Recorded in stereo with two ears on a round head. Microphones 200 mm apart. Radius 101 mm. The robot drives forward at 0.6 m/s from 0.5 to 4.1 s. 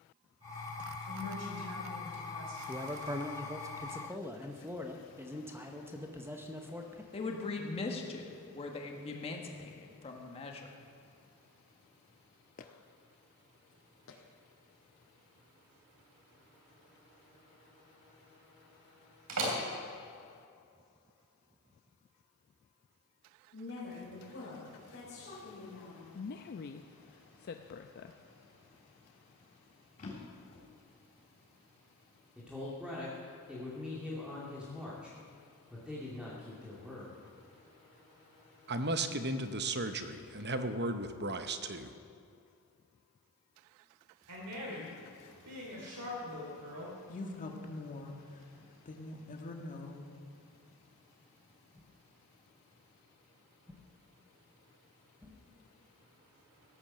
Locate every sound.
1.1 s a woman speaking: 70° right (ahead or behind), 3.5 m; by 2.6 s 80° right, 3.5 m
2.7 s a man speaking: 15° right (ahead or behind), 0.7 m; by 7.0 s 10° right (ahead or behind), 1.0 m
7.1 s a woman speaking: 25° left (ahead or behind), 1.6 m
12.6 s footsteps: 35° left (ahead or behind), 1.0 m; by 14.2 s 65° left (ahead or behind), 2 m
19.3 s a door slam: 90° right, 3 m
23.5 s a woman speaking: 55° left (ahead or behind), 4 m
26.1 s a woman speaking: 45° left (ahead or behind), 0.6 m
30.0 s a drawer: 35° left (ahead or behind), 4 m
32.4 s a man speaking: 5° right (ahead or behind), 2.5 m
38.7 s a man speaking: 45° right (ahead or behind), 0.8 m
44.3 s a woman speaking: 80° right, 3 m
47.1 s a woman speaking: 35° left (ahead or behind), 1.9 m
51.8 s a whoosh: 5° right (ahead or behind), 2.5 m